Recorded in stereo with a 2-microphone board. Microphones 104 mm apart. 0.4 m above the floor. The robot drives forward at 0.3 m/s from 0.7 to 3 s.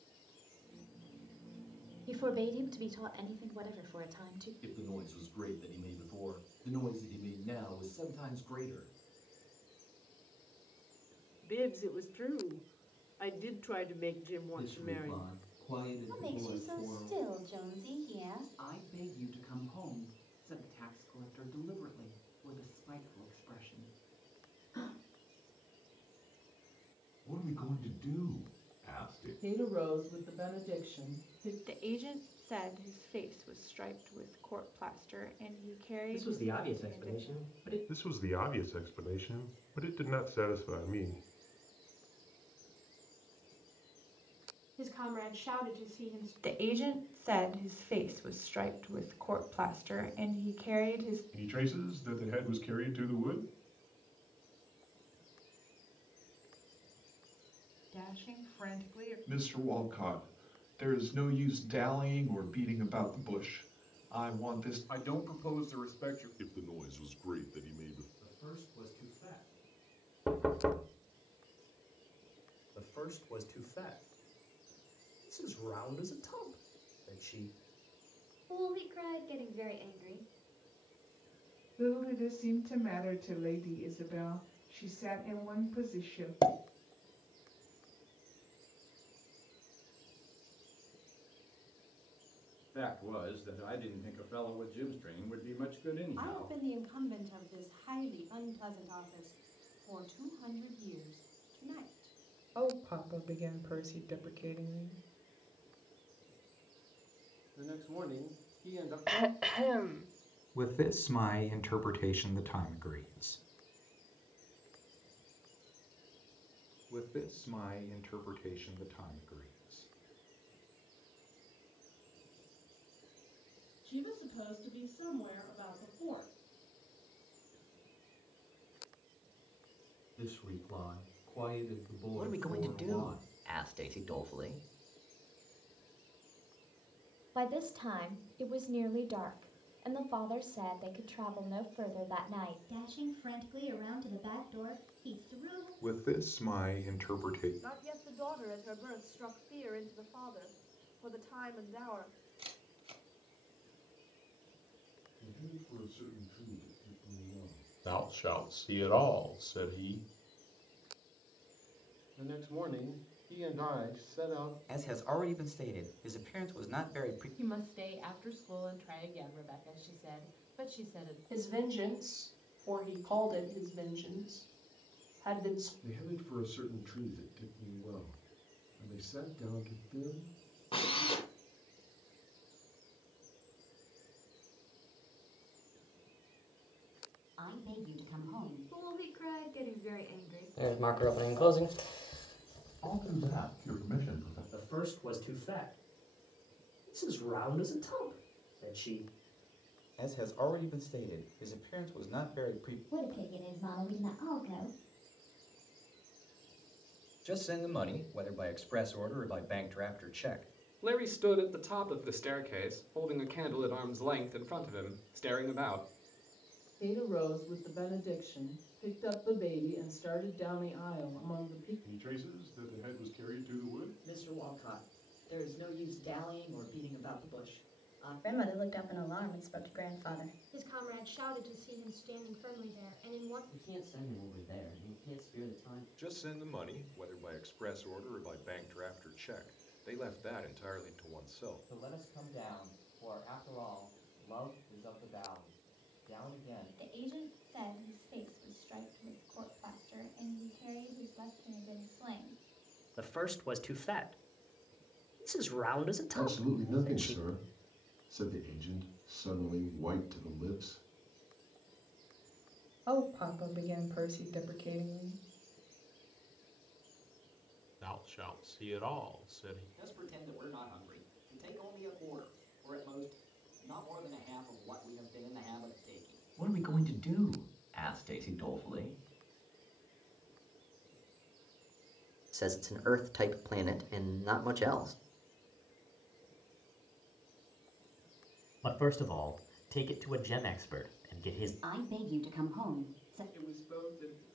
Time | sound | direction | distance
2.1 | a woman speaking | 40° right (ahead or behind) | 1.1 m
4.6 | a man speaking | 10° left (ahead or behind) | 4 m
11.4 | a woman speaking | 20° left (ahead or behind) | 0.8 m
14.6 | a man speaking | 55° left (ahead or behind) | 4.5 m
16.1 | a woman speaking | 45° right (ahead or behind) | 2.5 m
18.6 | a woman speaking | 15° left (ahead or behind) | 4 m
24.7 | a gasp | 30° left (ahead or behind) | 3.5 m
27.2 | a man speaking | 25° left (ahead or behind) | 4.5 m
29.4 | a woman speaking | 20° right (ahead or behind) | 1.8 m
31.7 | a woman speaking | 10° right (ahead or behind) | 0.8 m
36.1 | a man speaking | 15° left (ahead or behind) | 5 m
37.9 | a man speaking | 20° left (ahead or behind) | 0.9 m
44.8 | a woman speaking | 30° right (ahead or behind) | 4 m
46.4 | a woman speaking | 20° right (ahead or behind) | 1.1 m
51.3 | a man speaking | 10° right (ahead or behind) | 2.5 m
57.9 | a woman speaking | 15° left (ahead or behind) | 1.1 m
59.3 | a woman speaking | 10° right (ahead or behind) | 2.5 m
64.9 | a man speaking | 30° left (ahead or behind) | 1.4 m
66.4 | a man speaking | 5° left (ahead or behind) | 0.8 m
68.2 | a man speaking | 45° left (ahead or behind) | 5 m
70.3 | knocking | 5° right (ahead or behind) | 0.9 m
72.8 | a man speaking | 30° left (ahead or behind) | 1.7 m
78.5 | a woman speaking | 40° right (ahead or behind) | 2.5 m
81.8 | a woman speaking | centre (ahead or behind) | 3.5 m
86.4 | a pop | 45° left (ahead or behind) | 0.7 m
92.7 | a man speaking | 15° left (ahead or behind) | 4 m
96.2 | a woman speaking | 60° right (ahead or behind) | 2 m
102.5 | a woman speaking | 35° right (ahead or behind) | 1.2 m
107.6 | a man speaking | 35° right (ahead or behind) | 2 m
109.1 | throat clearing | 5° right (ahead or behind) | 0.5 m
110.5 | a man speaking | 20° left (ahead or behind) | 1.0 m
116.9 | a man speaking | 15° left (ahead or behind) | 1.0 m
123.8 | a woman speaking | 75° left (ahead or behind) | 5 m
130.2 | a man speaking | 20° left (ahead or behind) | 2.5 m
132.2 | a man speaking | 10° right (ahead or behind) | 1.1 m
137.3 | a woman speaking | 50° right (ahead or behind) | 1.3 m
142.7 | a woman speaking | 60° right (ahead or behind) | 2.5 m
145.8 | a man speaking | 25° left (ahead or behind) | 1.1 m
147.6 | a woman speaking | 10° right (ahead or behind) | 1.4 m
152.4 | a camera shutter | 65° right (ahead or behind) | 1.4 m
155.2 | a man speaking | 50° left (ahead or behind) | 2.5 m
157.8 | a man speaking | 45° left (ahead or behind) | 1.2 m
162.2 | a man speaking | 40° right (ahead or behind) | 1.8 m
164.7 | a man speaking | 5° right (ahead or behind) | 1.0 m
167.4 | a woman speaking | 15° right (ahead or behind) | 2.5 m
171.3 | a woman speaking | 40° right (ahead or behind) | 2.5 m
175.8 | a man speaking | 5° right (ahead or behind) | 4.5 m
180.7 | a drill | 65° left (ahead or behind) | 2 m
187.4 | a woman speaking | 60° right (ahead or behind) | 2.5 m
188.7 | a woman speaking | 30° left (ahead or behind) | 1.4 m
190.6 | writing | 55° left (ahead or behind) | 0.9 m
192.8 | a man speaking | 35° left (ahead or behind) | 1.6 m
194.5 | a man speaking | 40° left (ahead or behind) | 5.5 m
200.0 | a man speaking | 50° left (ahead or behind) | 1.2 m
202.9 | a woman speaking | 35° left (ahead or behind) | 2.5 m
207.2 | a man speaking | centre (ahead or behind) | 1.9 m
210.8 | a man speaking | 20° right (ahead or behind) | 1.3 m
216.8 | a woman speaking | 25° left (ahead or behind) | 1.6 m
221.8 | a man speaking | 50° right (ahead or behind) | 2.5 m
224.0 | a woman speaking | 50° left (ahead or behind) | 5 m
228.2 | a woman speaking | 40° left (ahead or behind) | 1.6 m
230.5 | a woman speaking | 50° right (ahead or behind) | 1.6 m
233.5 | a man speaking | 35° left (ahead or behind) | 2 m
236.0 | a man speaking | centre (ahead or behind) | 1.1 m
241.7 | a man speaking | 50° left (ahead or behind) | 1.5 m
246.8 | a woman speaking | 55° right (ahead or behind) | 2.5 m
253.0 | a man speaking | 5° left (ahead or behind) | 0.8 m
256.1 | a man speaking | 35° right (ahead or behind) | 3 m
262.9 | a woman speaking | 50° right (ahead or behind) | 1.5 m
267.8 | a man speaking | 5° right (ahead or behind) | 0.8 m
269.8 | a man speaking | 65° right (ahead or behind) | 2 m
276.4 | a man speaking | 10° left (ahead or behind) | 2.5 m
282.3 | a man speaking | 35° right (ahead or behind) | 0.9 m
288.6 | a man speaking | 30° left (ahead or behind) | 0.9 m
291.6 | a woman speaking | 50° right (ahead or behind) | 2.5 m
293.3 | a woman speaking | 15° left (ahead or behind) | 4.5 m